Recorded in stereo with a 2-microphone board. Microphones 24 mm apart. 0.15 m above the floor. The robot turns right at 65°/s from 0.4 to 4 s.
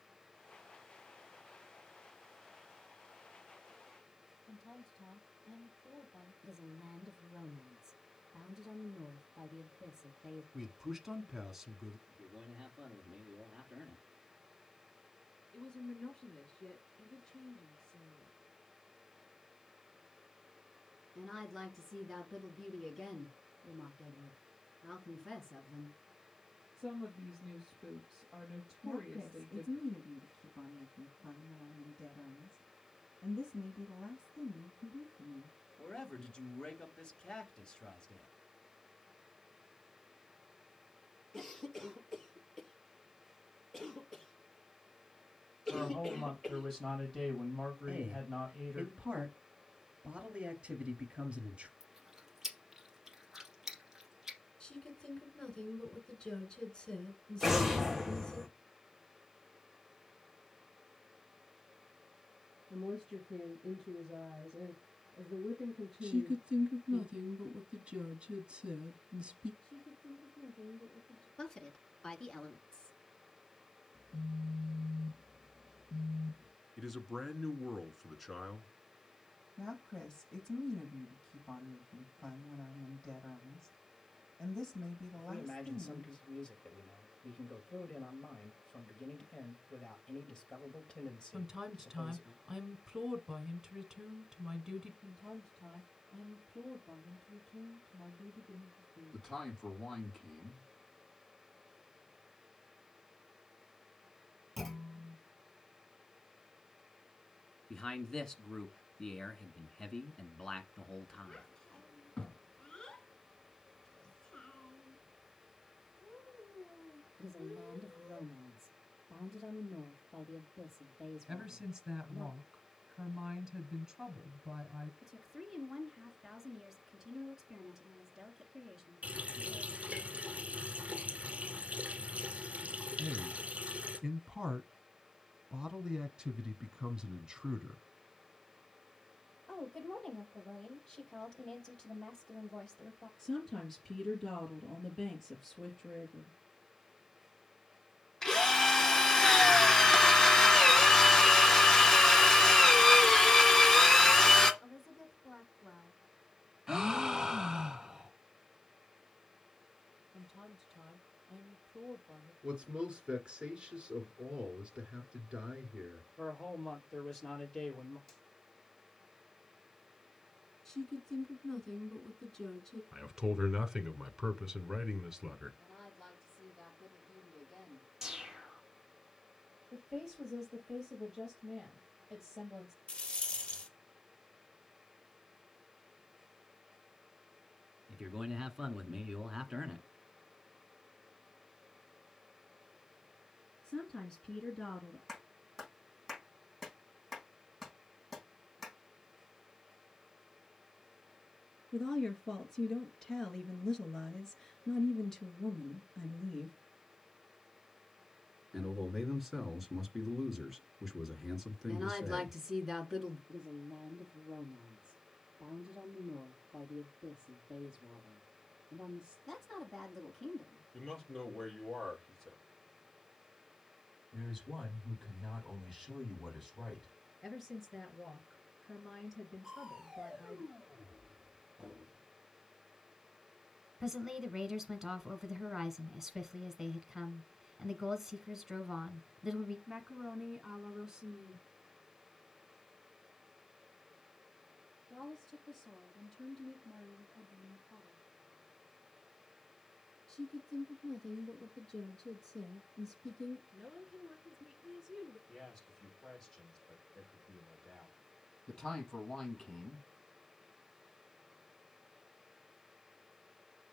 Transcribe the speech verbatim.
From time to time, I am called by is a land of romance, bounded on the north by the abyss of Bay of... We had pushed on past some good... If you're going to have fun with me, you'll have to earn it. It was a monotonous, yet ever-changing scene. And I'd like to see that little beauty again, remarked Edward. I'll confess of them. Some of these new spooks are notoriously... Yes, it's mean of you to keep on making fun while I'm in dead earnest. And this may be the last thing you can do for me. Wherever did you rake up this cactus, Trysdale? For a whole month there was not a day when Marguerite hey, had not ate her... In part, bodily activity becomes an intrusion. She could think of nothing but what the judge had said, and said... The moisture came into his eyes, and as the whipping continued... She could think of nothing but what the judge had said, and speak... She could think of nothing but what the judge... Buffeted by the elements. It is a brand new world for the child. Now, Chris, it's mean of you to keep on making fun when I'm in dead earnest. And this may be the last thing. If we imagine some piece of music that we know, we can go through it in our mind from beginning to end without any discoverable tendency. From time to time, I am implored by him to return to my duty. From time to time, I am implored by him to return to my duty beneath the feet. The time for wine came. Behind this group, the air had been heavy and black the whole time. It is a land of romance, bounded on the north by the abyss of Bayswater. Ever since that walk, her mind had been troubled by I... It took three and one half thousand years of continual experimenting on this delicate creation. And, in part, bodily activity becomes an intruder. Oh, good morning, Uncle William, she called in answer to the masculine voice that replied. Sometimes Peter dawdled on the banks of Swift River. Elizabeth Blackwell. From time to time, I am implored by her. What's most vexatious of all is to have to die here. For a whole month there was not a day when... She could think of nothing but what the judge had... I have told her nothing of my purpose in writing this letter. And I'd like to see that little beauty again. The face was as the face of a just man, its semblance... If you're going to have fun with me, you'll have to earn it. Sometimes Peter dawdled. With all your faults, you don't tell even little lies, not even to a woman, I believe. And although they themselves must be the losers, which was a handsome thing and to I'd say... And I'd like to see that little... It is a land of romance, bounded on the north by the abyss of Bayswater. And on the... That's not a bad little kingdom. You must know where you are, he said. There is one who can not only show you what is right. Ever since that walk, her mind had been troubled by... I... Presently the raiders went off over the horizon as swiftly as they had come, and the gold seekers drove on. Little re- macaroni a la Rossini. Wallace took the sword and turned to meet Mary with Edwin in the collar. She could think of nothing but what the judge had said, and speaking... No one can work as neatly as you. He asked a few questions, but there could be no doubt. The time for wine came.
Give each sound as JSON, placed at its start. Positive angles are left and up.
{"t": 4.5, "sound": "a woman speaking", "side_deg": 25, "distance_m": 4.5}
{"t": 6.4, "sound": "a woman speaking", "side_deg": -15, "distance_m": 2.0}
{"t": 10.5, "sound": "a man speaking", "side_deg": -10, "distance_m": 1.0}
{"t": 12.1, "sound": "a man speaking", "side_deg": -20, "distance_m": 2.5}
{"t": 15.5, "sound": "a woman speaking", "side_deg": 30, "distance_m": 1.5}
{"t": 21.1, "sound": "a woman speaking", "side_deg": 0, "distance_m": 2.5}
{"t": 26.8, "sound": "a woman speaking", "side_deg": 10, "distance_m": 3.5}
{"t": 28.8, "sound": "a woman speaking", "side_deg": 35, "distance_m": 3.5}
{"t": 35.8, "sound": "a man speaking", "side_deg": 35, "distance_m": 2.0}
{"t": 41.3, "sound": "a cough", "side_deg": 15, "distance_m": 3.0}
{"t": 45.7, "sound": "a man speaking", "side_deg": 0, "distance_m": 6.0}
{"t": 47.9, "sound": "a man speaking", "side_deg": -45, "distance_m": 2.0}
{"t": 51.8, "sound": "chewing", "side_deg": -20, "distance_m": 2.5}
{"t": 54.6, "sound": "a woman speaking", "side_deg": 35, "distance_m": 1.9}
{"t": 57.4, "sound": "an explosion", "side_deg": -10, "distance_m": 3.0}
{"t": 62.7, "sound": "a woman speaking", "side_deg": 0, "distance_m": 3.0}
{"t": 66.0, "sound": "a woman speaking", "side_deg": -50, "distance_m": 1.9}
{"t": 69.6, "sound": "a woman speaking", "side_deg": 30, "distance_m": 2.5}
{"t": 71.4, "sound": "a woman speaking", "side_deg": 30, "distance_m": 1.6}
{"t": 73.9, "sound": "a phone buzzing", "side_deg": 0, "distance_m": 3.0}
{"t": 76.8, "sound": "a man speaking", "side_deg": 0, "distance_m": 1.3}
{"t": 79.6, "sound": "a woman speaking", "side_deg": 25, "distance_m": 5.5}
{"t": 85.2, "sound": "a man speaking", "side_deg": 35, "distance_m": 3.0}
{"t": 91.3, "sound": "a woman speaking", "side_deg": -20, "distance_m": 1.3}
{"t": 95.0, "sound": "a woman speaking", "side_deg": 15, "distance_m": 3.5}
{"t": 99.1, "sound": "a man speaking", "side_deg": 10, "distance_m": 5.0}
{"t": 104.6, "sound": "a clunk", "side_deg": 5, "distance_m": 1.3}
{"t": 107.7, "sound": "a man speaking", "side_deg": 30, "distance_m": 1.3}
{"t": 111.2, "sound": "a child speaking", "side_deg": 35, "distance_m": 1.7}
{"t": 117.2, "sound": "a woman speaking", "side_deg": 5, "distance_m": 3.5}
{"t": 121.3, "sound": "a woman speaking", "side_deg": -25, "distance_m": 1.4}
{"t": 125.0, "sound": "a woman speaking", "side_deg": -15, "distance_m": 2.0}
{"t": 129.0, "sound": "a running tap", "side_deg": -70, "distance_m": 2.0}
{"t": 133.0, "sound": "a man speaking", "side_deg": -30, "distance_m": 1.2}
{"t": 139.5, "sound": "a woman speaking", "side_deg": 30, "distance_m": 3.5}
{"t": 143.2, "sound": "a woman speaking", "side_deg": 10, "distance_m": 3.5}
{"t": 148.2, "sound": "a drill", "side_deg": 15, "distance_m": 1.7}
{"t": 154.6, "sound": "a woman speaking", "side_deg": 20, "distance_m": 1.6}
{"t": 156.7, "sound": "a gasp", "side_deg": -25, "distance_m": 0.8}
{"t": 160.1, "sound": "a woman speaking", "side_deg": -5, "distance_m": 4.5}
{"t": 162.4, "sound": "a man speaking", "side_deg": -40, "distance_m": 2.0}
{"t": 166.2, "sound": "a man speaking", "side_deg": 20, "distance_m": 3.5}
{"t": 168.1, "sound": "a finger snap", "side_deg": 15, "distance_m": 5.0}
{"t": 170.7, "sound": "a woman speaking", "side_deg": 20, "distance_m": 1.6}
{"t": 172.9, "sound": "a man speaking", "side_deg": -20, "distance_m": 1.0}
{"t": 175.6, "sound": "a woman speaking", "side_deg": 15, "distance_m": 5.0}
{"t": 178.0, "sound": "a whoosh", "side_deg": -15, "distance_m": 3.0}
{"t": 179.7, "sound": "a woman speaking", "side_deg": -15, "distance_m": 3.5}
{"t": 182.9, "sound": "a rattle", "side_deg": 50, "distance_m": 1.7}
{"t": 187.9, "sound": "a man speaking", "side_deg": -20, "distance_m": 1.2}
{"t": 193.6, "sound": "a woman speaking", "side_deg": 25, "distance_m": 1.6}
{"t": 195.1, "sound": "a clap", "side_deg": 0, "distance_m": 5.5}
{"t": 201.7, "sound": "a woman speaking", "side_deg": 20, "distance_m": 1.8}
{"t": 208.5, "sound": "a man speaking", "side_deg": -5, "distance_m": 2.5}
{"t": 211.7, "sound": "a woman speaking", "side_deg": -10, "distance_m": 2.0}
{"t": 213.3, "sound": "a woman speaking", "side_deg": -20, "distance_m": 2.5}
{"t": 219.3, "sound": "a woman speaking", "side_deg": 10, "distance_m": 4.5}
{"t": 220.7, "sound": "a man speaking", "side_deg": 25, "distance_m": 3.0}
{"t": 224.1, "sound": "a man speaking", "side_deg": 5, "distance_m": 6.0}
{"t": 227.2, "sound": "a woman speaking", "side_deg": -5, "distance_m": 2.5}
{"t": 229.4, "sound": "crushing", "side_deg": -20, "distance_m": 2.5}
{"t": 233.8, "sound": "a woman speaking", "side_deg": -15, "distance_m": 1.2}
{"t": 239.7, "sound": "a woman speaking", "side_deg": -20, "distance_m": 1.1}
{"t": 244.9, "sound": "a woman speaking", "side_deg": 10, "distance_m": 5.0}
{"t": 250.1, "sound": "a woman speaking", "side_deg": 35, "distance_m": 4.5}
{"t": 253.5, "sound": "a woman speaking", "side_deg": -10, "distance_m": 2.0}
{"t": 255.3, "sound": "a man speaking", "side_deg": 20, "distance_m": 5.0}
{"t": 258.5, "sound": "a man speaking", "side_deg": 30, "distance_m": 4.0}